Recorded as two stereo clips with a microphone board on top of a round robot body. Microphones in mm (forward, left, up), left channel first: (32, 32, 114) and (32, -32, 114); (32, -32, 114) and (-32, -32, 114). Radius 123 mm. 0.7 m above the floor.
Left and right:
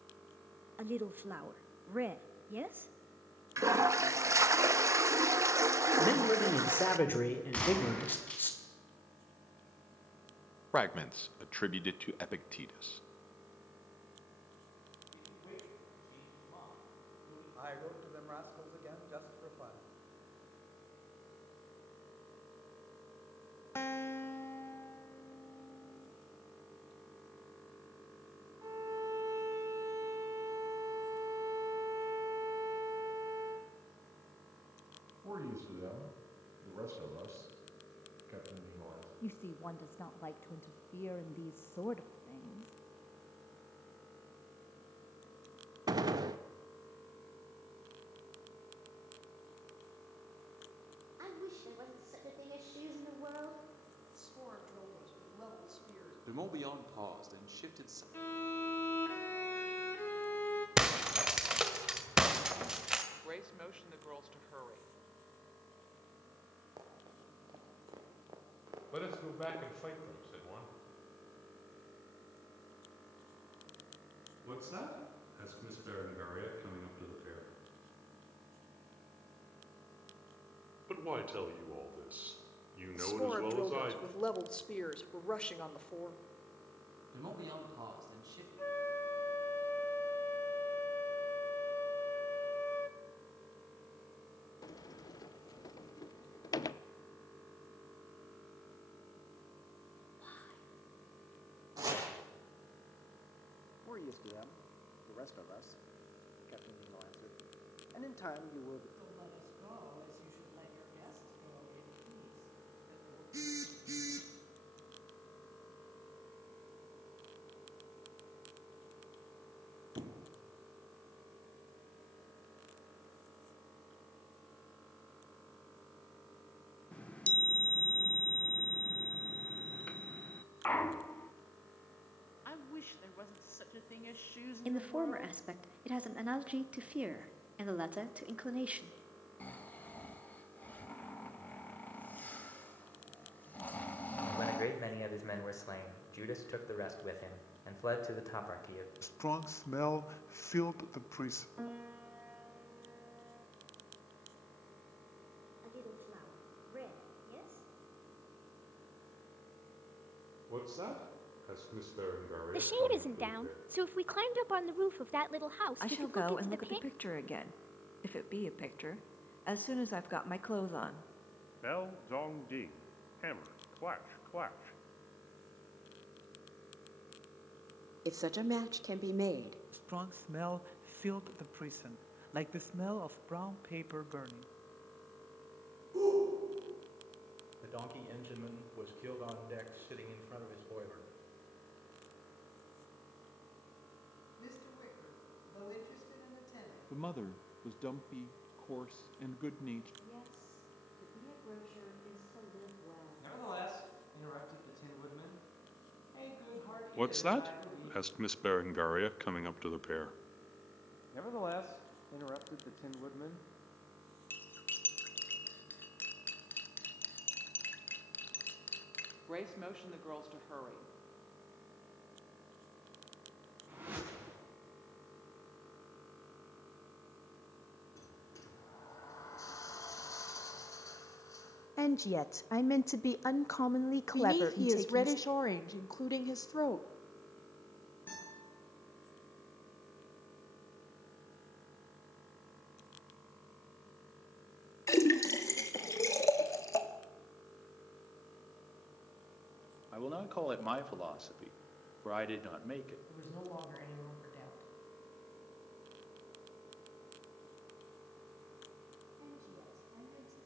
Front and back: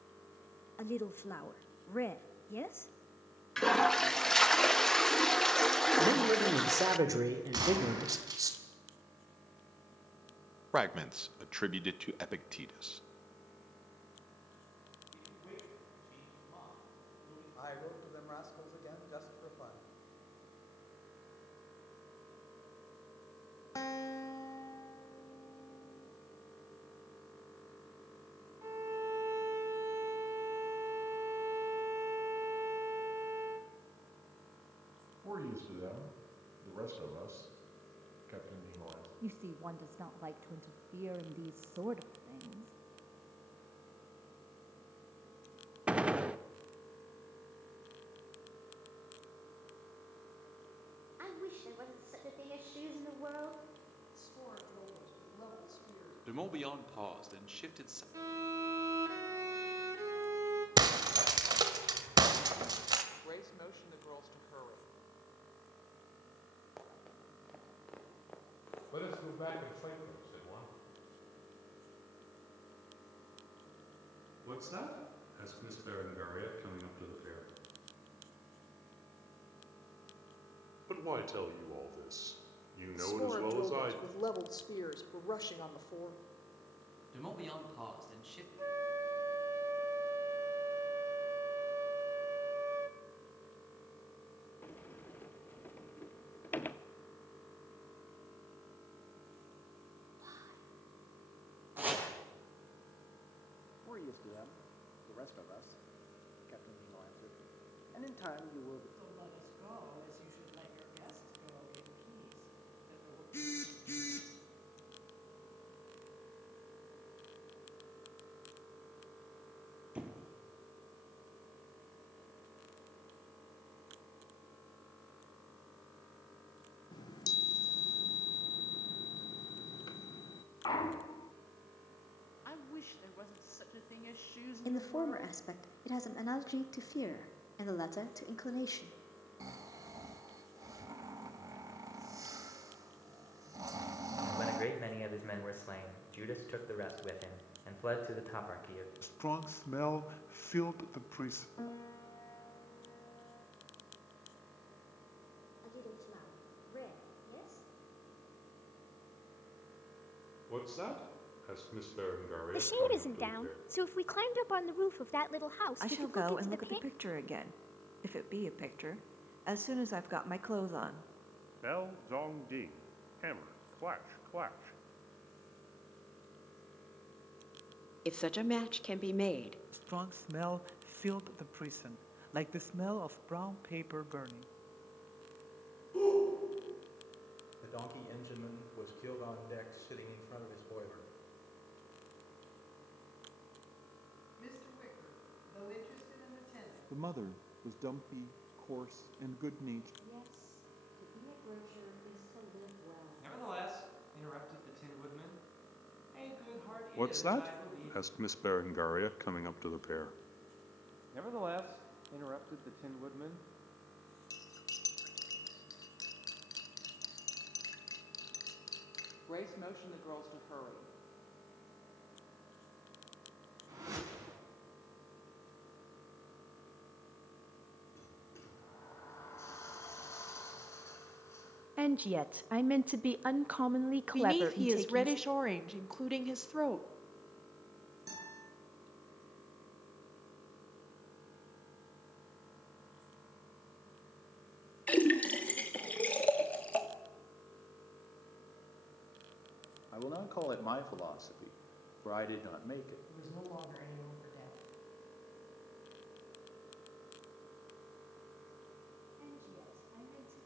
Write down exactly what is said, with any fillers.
A little flour. Red, yes? Men living in savagery and ignorance. Fragments attributed to Epictetus. I wrote to them rascals again just for fun. We're used to them, the rest of us, Captain North. You see, one does not like to interfere in these sort of things. I wish there wasn't such a thing as shoes in the world. Swore rollers with level spears. De Montbillon paused and shifted. Grace motioned the girls to hurry. Let us go back and fight them, said one. What's that? Asked Miss Berengaria, coming up to the pair. But why tell you all this? You know it as well as I do. With leveled spears were rushing on the fort. De Montbillon paused and shifted. We're used to them, the rest of us, Captain Nemo answered. And in time you will... So let us go, as you should let your guests go in peace. I wish there wasn't such a thing as shoes in, in the, the former world. Aspect, it has an analogy to fear, and the latter to inclination. When a great many of his men were slain, Judas took the rest with him, and fled to the toparchy of... A strong smell filled the priest. A little flour. Red, yes? What's that? Asked Miss Berengaria. The shade isn't down, so if we climbed up on the roof of that little house, I shall go and look at the picture again, if it be a picture, as soon as I've got my clothes on. Bell, dong, ding, hammer, clash, clash. If such a match can be made. A strong smell filled the prison, like the smell of brown paper burning. The donkey engineman was killed on deck sitting in front of his boiler. Mister Wicker, though interested and attentive. The mother was dumpy, coarse, and good-natured. Yes, to be a grocer is to live well. Nevertheless, interrupted the Tin Woodman, a good heart is... What's that? Asked Miss Berengaria, coming up to the pair. Nevertheless, interrupted the Tin Woodman. Grace motioned the girls to hurry. And yet, I meant to be uncommonly clever. Beneath he is reddish-orange, including his throat. I will not call it my philosophy, for I did not make it. There was no longer any room for doubt. And yet, I meant to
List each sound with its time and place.
0.8 s a woman speaking: 40° right, 1.5 m
3.6 s a toilet flushing: 80° right, 1.2 m
6.0 s a man speaking: 150° left, 2.5 m
7.5 s a gunshot: 160° left, 3.5 m
10.7 s a man speaking: 120° left, 1.0 m
15.1 s a man speaking: 60° left, 6.5 m
17.6 s a man speaking: 35° right, 4 m
23.8 s a guitar: 40° left, 1.8 m
28.6 s a violin: 130° right, 1.4 m
35.2 s a man speaking: 135° right, 4 m
39.2 s a woman speaking: 135° left, 1.1 m
45.9 s a gunshot: 105° right, 1.0 m
51.2 s a woman speaking: 120° right, 2.5 m
54.1 s a woman speaking: 10° right, 7 m
56.3 s a man speaking: 100° right, 2.5 m
58.1 s a violin: 145° left, 3 m
60.8 s breaking glass: 170° right, 1.9 m
63.2 s a woman speaking: 15° right, 2.5 m
66.8 s running footsteps: 90° right, 5 m; by 69.9 s 30° right, 2.5 m
68.9 s a man speaking: 10° left, 4 m
74.4 s a man speaking: 140° right, 8.5 m
80.9 s a man speaking: 155° right, 3.5 m
83.0 s a woman speaking: 15° left, 2.5 m
87.1 s a man speaking: 95° right, 7.5 m
88.6 s a flute: 140° left, 1.5 m
94.6 s a sliding door: 65° left, 0.5 m
100.2 s whispering: 150° left, 1.6 m
101.8 s chopping: 120° right, 10 m
103.8 s a man speaking: 50° left, 1.8 m
109.0 s a woman speaking: 135° right, 6.5 m
113.3 s a phone buzzing: 55° right, 3 m
120.0 s a squeak: 110° right, 2 m
126.9 s a chime: 20° left, 0.6 m
130.6 s a clunk: 30° left, 1.1 m
132.4 s a woman speaking: 45° left, 2 m
134.7 s a woman speaking: 20° right, 2 m
139.4 s snoring: 155° left, 1.7 m
144.2 s a man speaking: 55° left, 4 m
149.0 s a man speaking: 50° left, 1.4 m
151.6 s a piano: 25° right, 1.9 m
155.6 s a woman speaking: 35° right, 3 m
160.5 s a man speaking: 85° right, 3.5 m
162.5 s a woman speaking: 40° right, 0.7 m
165.8 s a woman speaking: 140° left, 1.4 m
171.6 s a man speaking: 140° left, 1.3 m
178.1 s a woman speaking: 75° right, 1.5 m
179.7 s a man speaking: 135° right, 1.1 m
185.9 s a shout: 70° right, 3.5 m
187.6 s a man speaking: 35° right, 4.5 m
194.4 s a woman speaking: 75° left, 7.5 m
196.9 s a man speaking: 160° left, 0.9 m
200.0 s a woman speaking: 165° left, 3 m
203.2 s a man speaking: 90° left, 8 m
207.0 s a man speaking: 10° left, 1.0 m
211.1 s a man speaking: 125° left, 1.4 m
214.3 s cutlery clinking: 30° left, 1.3 m
219.3 s a woman speaking: 10° right, 2 m
223.7 s a whoosh: 150° right, 8 m
227.9 s a sliding door: 55° left, 1.7 m
231.8 s a woman speaking: 115° left, 0.9 m
234.1 s a woman speaking: 100° left, 1.4 m
238.1 s a guitar: 155° left, 10 m
244.9 s a splash: 65° left, 2.0 m
249.9 s a man speaking: 10° right, 2 m
253.1 s a man speaking: 35° left, 6.5 m
259.2 s a woman speaking: 125° right, 7.5 m